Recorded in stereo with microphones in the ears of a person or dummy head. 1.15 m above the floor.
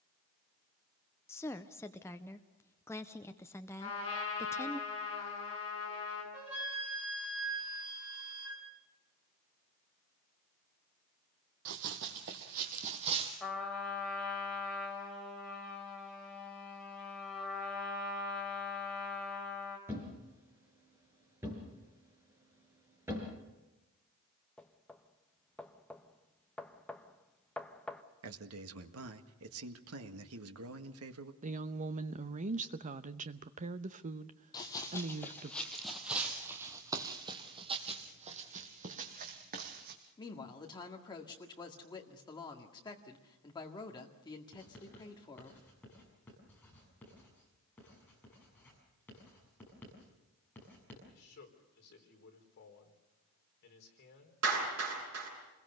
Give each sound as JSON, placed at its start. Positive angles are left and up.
{"t": 1.3, "sound": "a woman speaking", "side_deg": 5, "distance_m": 0.7}
{"t": 3.8, "sound": "a trumpet", "side_deg": 25, "distance_m": 7.0}
{"t": 6.3, "sound": "a flute", "side_deg": -5, "distance_m": 5.0}
{"t": 11.7, "sound": "running footsteps", "side_deg": -50, "distance_m": 1.8}
{"t": 13.4, "sound": "a trumpet", "side_deg": 5, "distance_m": 5.0}
{"t": 19.9, "sound": "a thud", "side_deg": -10, "distance_m": 5.0}
{"t": 24.6, "sound": "knocking", "side_deg": 5, "distance_m": 1.0}
{"t": 28.2, "sound": "a man speaking", "side_deg": -75, "distance_m": 1.7}
{"t": 31.4, "sound": "a woman speaking", "side_deg": -35, "distance_m": 0.8}
{"t": 34.5, "sound": "running footsteps", "side_deg": 20, "distance_m": 2.0}
{"t": 40.2, "sound": "a woman speaking", "side_deg": 20, "distance_m": 1.9}
{"t": 44.5, "sound": "writing", "side_deg": 10, "distance_m": 7.0}
{"t": 51.1, "sound": "a man speaking", "side_deg": 50, "distance_m": 4.0}
{"t": 54.4, "sound": "a clap", "side_deg": -60, "distance_m": 8.0}